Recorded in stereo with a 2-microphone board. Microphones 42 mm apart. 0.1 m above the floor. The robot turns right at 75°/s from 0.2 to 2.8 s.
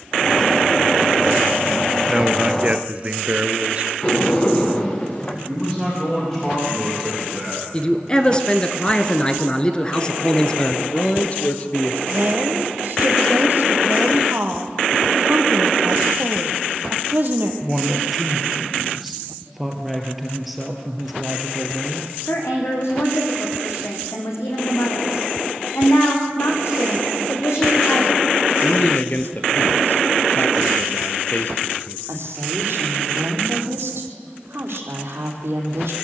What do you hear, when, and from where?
2.1 s a man speaking: 160° right, 1.3 m; by 3.9 s 105° right, 1.3 m
4.0 s a sliding door: 25° left (ahead or behind), 3.5 m
5.4 s a man speaking: 20° left (ahead or behind), 9 m
7.7 s a man speaking: 20° left (ahead or behind), 1.4 m
10.8 s a man speaking: 35° left (ahead or behind), 1.7 m
12.1 s a woman speaking: 45° right (ahead or behind), 3 m
17.6 s a woman speaking: 5° right (ahead or behind), 2.5 m
22.3 s a woman speaking: 75° left (ahead or behind), 5.5 m
28.6 s a man speaking: 45° left (ahead or behind), 1.7 m
32.1 s a woman speaking: 65° right (ahead or behind), 4.5 m